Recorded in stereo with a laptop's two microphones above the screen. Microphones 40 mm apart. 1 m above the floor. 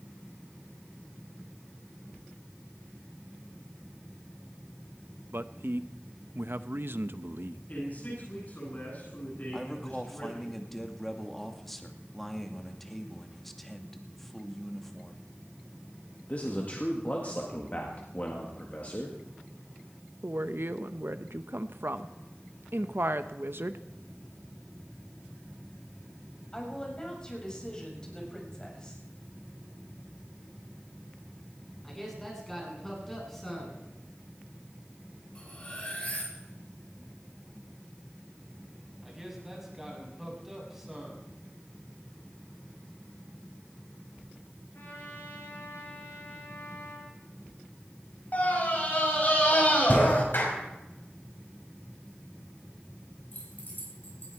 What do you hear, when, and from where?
5.3 s a man speaking: 65° right (ahead or behind), 0.7 m
7.7 s a man speaking: 45° left (ahead or behind), 9.5 m
9.5 s a man speaking: 5° left (ahead or behind), 2 m
16.3 s a man speaking: 40° left (ahead or behind), 1.6 m
20.2 s a woman speaking: 65° right (ahead or behind), 0.6 m
26.5 s a woman speaking: 20° left (ahead or behind), 6.5 m
31.8 s a man speaking: 5° left (ahead or behind), 8 m
35.4 s cutlery clinking: 40° left (ahead or behind), 5 m
39.0 s a man speaking: 5° right (ahead or behind), 7.5 m
44.7 s a trumpet: 60° left (ahead or behind), 7 m
48.3 s a scream: 45° left (ahead or behind), 7 m
50.3 s a clap: 55° left (ahead or behind), 5 m
53.3 s keys jangling: 50° left (ahead or behind), 7 m